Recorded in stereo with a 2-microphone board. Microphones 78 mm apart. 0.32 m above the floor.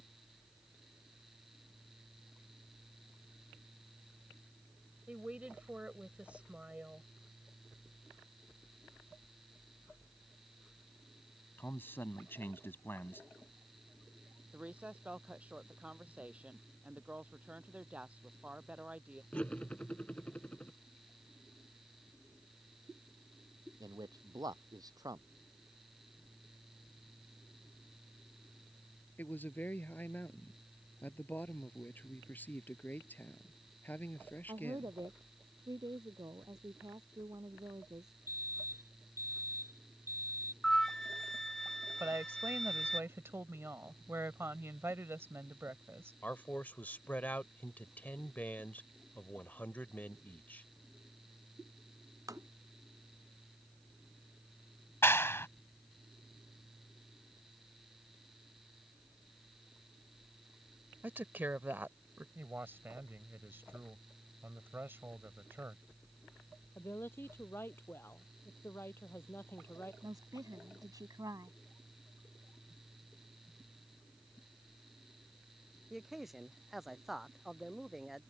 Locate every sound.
5.1 s a woman speaking: 15° right (ahead or behind)
11.6 s a man speaking: 25° left (ahead or behind)
14.5 s a woman speaking: 15° right (ahead or behind)
19.3 s cutlery clinking: 15° left (ahead or behind)
23.8 s a man speaking: 50° right (ahead or behind)
29.2 s a man speaking: 25° left (ahead or behind)
34.5 s a woman speaking: 55° right (ahead or behind)
38.3 s a fire alarm: 35° right (ahead or behind)
40.6 s a flute: 5° left (ahead or behind)
42.0 s a woman speaking: 35° right (ahead or behind)
46.2 s a man speaking: 20° left (ahead or behind)
52.3 s tapping: 45° right (ahead or behind)
55.0 s a clap: 35° left (ahead or behind)
61.0 s a woman speaking: 25° right (ahead or behind)
62.4 s a man speaking: 30° right (ahead or behind)
66.8 s a woman speaking: 30° left (ahead or behind)
70.0 s a woman speaking: 50° right (ahead or behind)
75.9 s a man speaking: centre (ahead or behind)